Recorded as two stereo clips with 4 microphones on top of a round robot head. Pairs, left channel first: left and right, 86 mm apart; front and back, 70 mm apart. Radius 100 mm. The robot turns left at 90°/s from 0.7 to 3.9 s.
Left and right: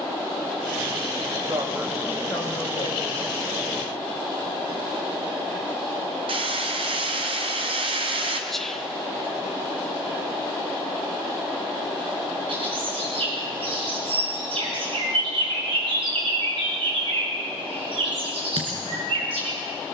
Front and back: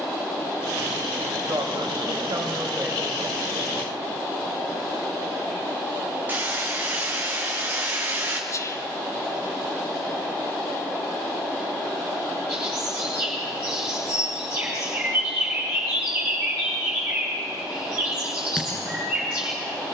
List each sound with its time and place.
1.5 s a woman speaking: 130° right, 3 m; by 3.1 s 80° left, 3 m
6.3 s hammering: 110° right, 2 m
8.5 s whispering: 5° left, 1.5 m
12.5 s a bird: 100° right, 7 m
18.6 s a dropped coin: 75° right, 3 m